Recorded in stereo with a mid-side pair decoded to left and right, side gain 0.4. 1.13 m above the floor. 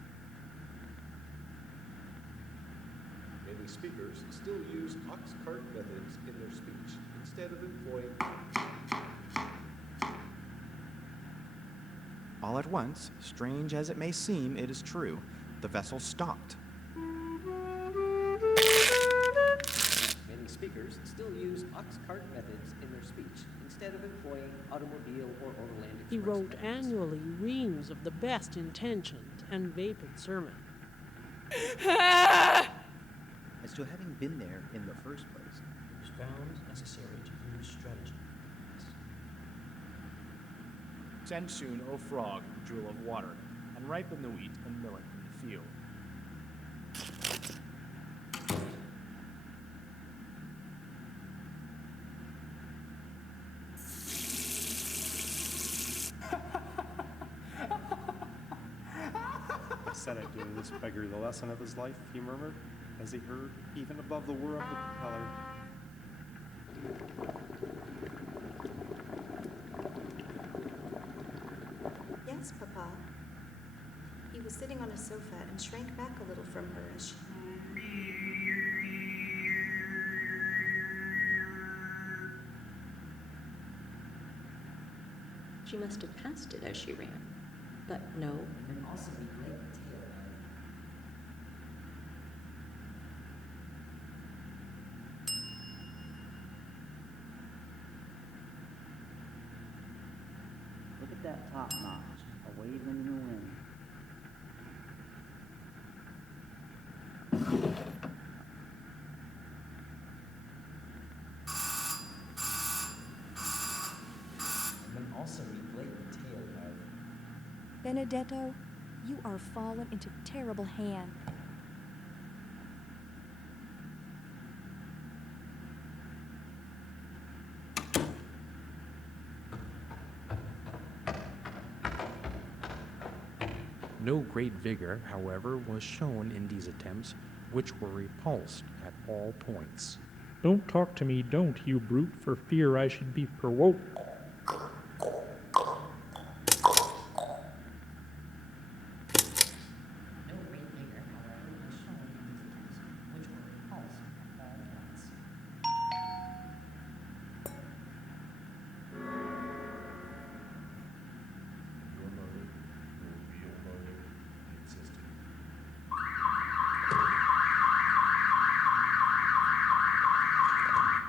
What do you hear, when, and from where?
3.4 s a man speaking: 60° right, 4.5 m
8.2 s chopping: 5° right, 4 m
12.4 s a man speaking: 20° right, 1.1 m
17.0 s a flute: 30° left, 1.0 m
18.6 s crushing: 30° right, 0.8 m
20.2 s a man speaking: 65° left, 3.5 m
26.1 s a woman speaking: 25° left, 0.5 m
31.5 s a gasp: 15° left, 0.9 m
33.6 s a man speaking: straight ahead, 1.5 m
35.9 s a man speaking: 35° left, 6 m
41.3 s a man speaking: 35° right, 1.6 m
46.9 s scissors: 45° right, 0.5 m
48.3 s a door slam: 30° left, 6 m
53.8 s a running tap: 10° left, 0.6 m
56.2 s laughter: 45° left, 2.5 m
59.9 s a man speaking: 20° left, 2.5 m
64.6 s a trumpet: 25° left, 3 m
66.7 s boiling: 35° left, 2 m
72.3 s a woman speaking: 40° left, 4.5 m
77.3 s singing: 30° left, 6.5 m
85.7 s a woman speaking: 15° left, 3.5 m
88.6 s a man speaking: 60° left, 8.5 m
95.3 s a bell: 5° right, 1.3 m
101.0 s a man speaking: 65° right, 2 m
107.3 s a drawer: 30° left, 0.5 m
111.5 s a doorbell: 15° right, 4 m
114.8 s a man speaking: 40° left, 7 m
117.8 s a woman speaking: 20° left, 0.6 m
121.2 s a drawer: 50° right, 3.5 m
127.8 s a door slam: 55° left, 1.6 m
129.5 s running footsteps: 35° left, 8.5 m
134.0 s a man speaking: 45° right, 0.9 m
140.4 s a man speaking: 10° left, 0.6 m
144.0 s ticking: 5° right, 9.5 m
146.5 s a camera shutter: 10° left, 1.7 m
150.2 s a man speaking: 65° right, 7.5 m
155.6 s a doorbell: 15° right, 6 m
157.4 s a clink: 40° left, 2 m
158.9 s a bell: 5° left, 7 m
161.8 s a man speaking: 65° right, 7 m
165.9 s an alarm: 50° left, 6 m